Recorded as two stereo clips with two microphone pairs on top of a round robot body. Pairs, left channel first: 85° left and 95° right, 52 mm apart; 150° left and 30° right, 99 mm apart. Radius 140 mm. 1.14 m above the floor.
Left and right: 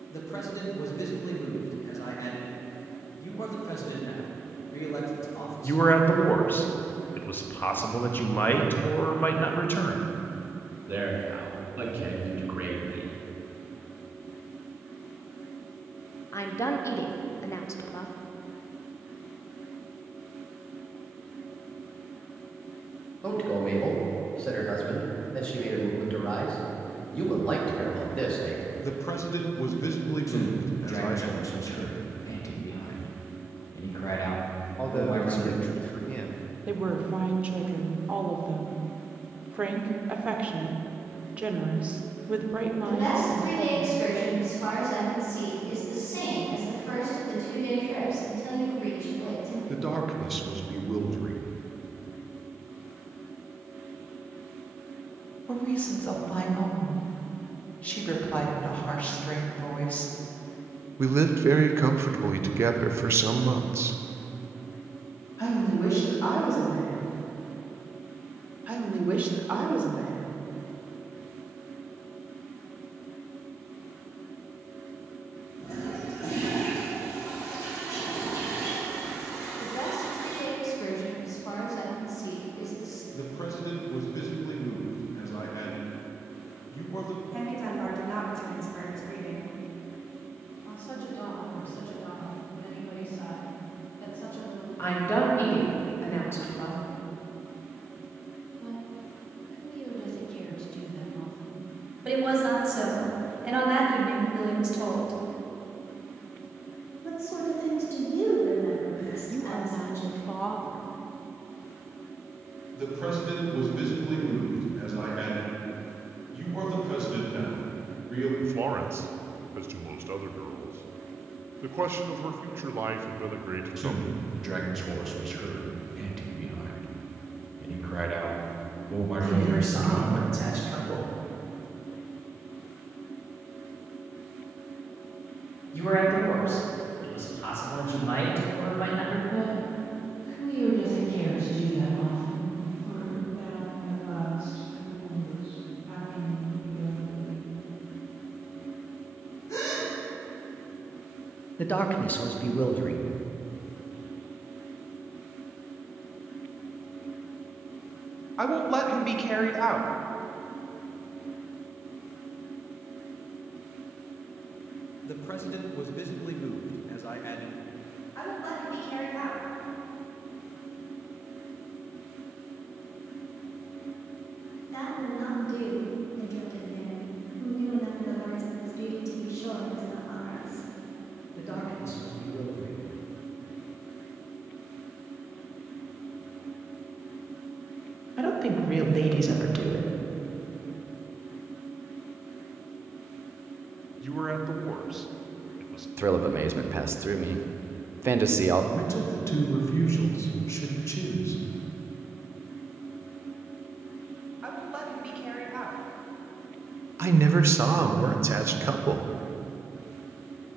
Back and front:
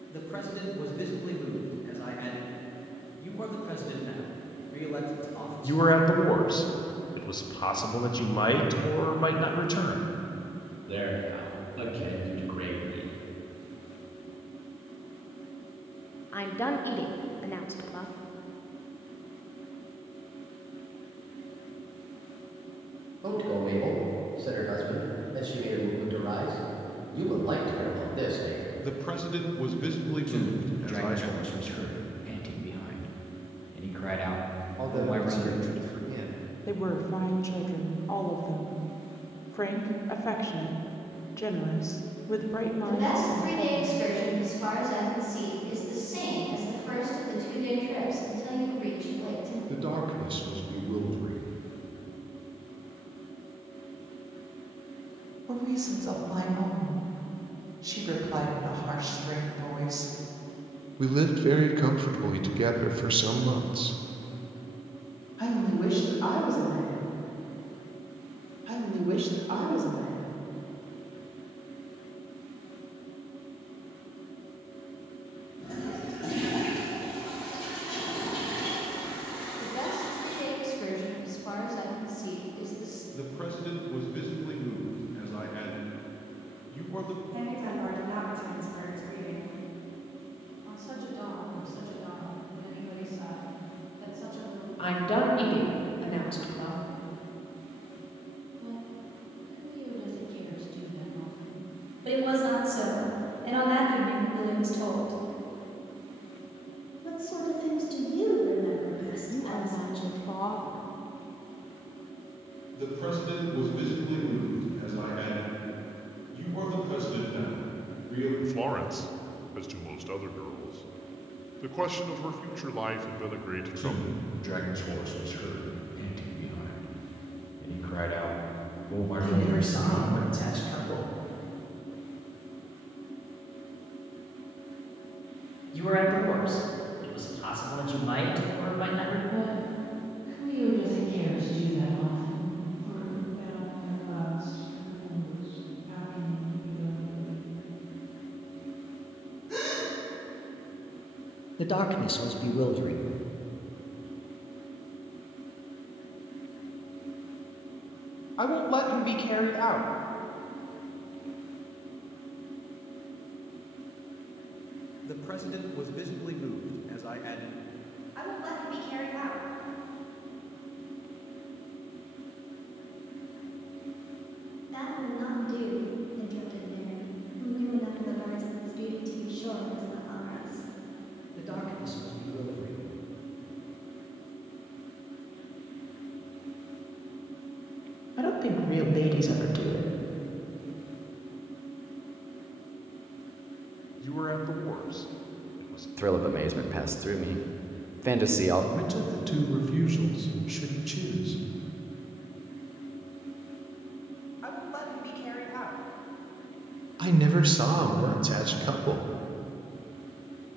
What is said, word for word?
The president was visibly moved as I added, "You are the president now, re-elected to You office." were at the wars. It was possible that you might or might not return. There now, again and gravely. I'm done eating, announced Pluff. Don't go, Mabel, said her husband, as she made a movement to rise. You would like to hear about this, eh? The president was visibly moved as I dragged towards the skirt, panting behind. And he cried out, although I rather truth for him. They were fine children, all of them. Frank, affectionate, generous, with bright minds. The best three-day excursion, as far as I can see, is the same as the first of the two-day trips until you've reached Lake Tim. The darkness was bewildering. For reasons of my own, she replied in a harsh, strained voice. We lived very comfortably together for some months. I only wish that I was a man. I only wish that I was a man. The best three-day excursion, as far as I can see, is this. The president was visibly moved as I added, "You are the." Henry Dunbar did not return his parents' greeting. On such a dawn, with such a dawn, would anybody sigh that such a little. I'm done eating, announced Pluff. But Cleo doesn't care to do that often. But it was not so, and on that evening Lily was told. What sort of things do you remember best? You are not your father. The president was visibly moved as I added, "You are the president now." Real Florence, as do most other girls, the question of her future life had been a great trouble. Dragged towards the skirt, panting behind. And he cried out, "Oh, my I never saw Princess tremble." You were at the wars. It was possible that you might or might not return. But Cleo doesn't care to do that often. For now, at last, I remembered, after many bewildering. The darkness was bewildering. I won't let him be carried out. The president was visibly moved as I added, I won't let him be carried out. That will not do, interrupted Mary, who knew enough of the horrors of this duty to be sure it was not all right. The darkness was bewildering. I don't think real ladies ever do it. You were at the wars. It was a thrill of amazement passed through me. Fantasy all. Which of the two refusals should he choose? I won't let him be carried out. I never saw a more attached couple.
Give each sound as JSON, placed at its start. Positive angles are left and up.
{"t": 0.1, "sound": "a man speaking", "azimuth_deg": 85, "distance_m": 1.1}
{"t": 5.6, "sound": "a man speaking", "azimuth_deg": 135, "distance_m": 0.7}
{"t": 10.9, "sound": "a man speaking", "azimuth_deg": -45, "distance_m": 1.2}
{"t": 16.3, "sound": "a woman speaking", "azimuth_deg": 100, "distance_m": 0.5}
{"t": 23.2, "sound": "a man speaking", "azimuth_deg": 15, "distance_m": 1.2}
{"t": 28.8, "sound": "a man speaking", "azimuth_deg": 80, "distance_m": 0.7}
{"t": 30.3, "sound": "a man speaking", "azimuth_deg": 70, "distance_m": 0.7}
{"t": 34.8, "sound": "a man speaking", "azimuth_deg": 25, "distance_m": 0.5}
{"t": 36.7, "sound": "a woman speaking", "azimuth_deg": -155, "distance_m": 0.7}
{"t": 42.9, "sound": "a woman speaking", "azimuth_deg": 55, "distance_m": 2.5}
{"t": 49.7, "sound": "a man speaking", "azimuth_deg": -15, "distance_m": 0.9}
{"t": 55.5, "sound": "a woman speaking", "azimuth_deg": 25, "distance_m": 1.1}
{"t": 61.0, "sound": "a man speaking", "azimuth_deg": -65, "distance_m": 0.6}
{"t": 65.4, "sound": "a woman speaking", "azimuth_deg": 100, "distance_m": 1.9}
{"t": 68.7, "sound": "a woman speaking", "azimuth_deg": -30, "distance_m": 0.8}
{"t": 75.6, "sound": "a toilet flushing", "azimuth_deg": 105, "distance_m": 2.5}
{"t": 79.6, "sound": "a woman speaking", "azimuth_deg": 95, "distance_m": 0.8}
{"t": 83.1, "sound": "a man speaking", "azimuth_deg": 70, "distance_m": 0.7}
{"t": 87.3, "sound": "a woman speaking", "azimuth_deg": 5, "distance_m": 1.5}
{"t": 90.7, "sound": "a woman speaking", "azimuth_deg": 30, "distance_m": 1.8}
{"t": 94.8, "sound": "a woman speaking", "azimuth_deg": 130, "distance_m": 1.1}
{"t": 98.6, "sound": "a woman speaking", "azimuth_deg": 10, "distance_m": 0.9}
{"t": 102.0, "sound": "a woman speaking", "azimuth_deg": -20, "distance_m": 1.8}
{"t": 107.0, "sound": "a woman speaking", "azimuth_deg": 125, "distance_m": 2.0}
{"t": 109.3, "sound": "a woman speaking", "azimuth_deg": 170, "distance_m": 0.5}
{"t": 112.8, "sound": "a man speaking", "azimuth_deg": -15, "distance_m": 2.0}
{"t": 118.4, "sound": "a man speaking", "azimuth_deg": -125, "distance_m": 0.6}
{"t": 123.8, "sound": "a man speaking", "azimuth_deg": -175, "distance_m": 1.2}
{"t": 129.2, "sound": "a man speaking", "azimuth_deg": -175, "distance_m": 0.9}
{"t": 135.7, "sound": "a man speaking", "azimuth_deg": 130, "distance_m": 1.7}
{"t": 139.3, "sound": "a woman speaking", "azimuth_deg": 45, "distance_m": 1.3}
{"t": 143.3, "sound": "a woman speaking", "azimuth_deg": -30, "distance_m": 1.5}
{"t": 149.5, "sound": "a gasp", "azimuth_deg": 65, "distance_m": 1.4}
{"t": 151.6, "sound": "a man speaking", "azimuth_deg": 150, "distance_m": 0.6}
{"t": 158.4, "sound": "a woman speaking", "azimuth_deg": 180, "distance_m": 0.6}
{"t": 165.1, "sound": "a man speaking", "azimuth_deg": 115, "distance_m": 0.6}
{"t": 168.2, "sound": "a woman speaking", "azimuth_deg": 55, "distance_m": 1.6}
{"t": 174.7, "sound": "a woman speaking", "azimuth_deg": 105, "distance_m": 1.7}
{"t": 181.4, "sound": "a man speaking", "azimuth_deg": 55, "distance_m": 1.8}
{"t": 188.2, "sound": "a woman speaking", "azimuth_deg": 180, "distance_m": 1.0}
{"t": 194.0, "sound": "a man speaking", "azimuth_deg": -170, "distance_m": 0.6}
{"t": 196.0, "sound": "a man speaking", "azimuth_deg": -100, "distance_m": 0.6}
{"t": 198.7, "sound": "a man speaking", "azimuth_deg": 65, "distance_m": 0.9}
{"t": 204.4, "sound": "a woman speaking", "azimuth_deg": -155, "distance_m": 1.1}
{"t": 207.0, "sound": "a man speaking", "azimuth_deg": -70, "distance_m": 0.6}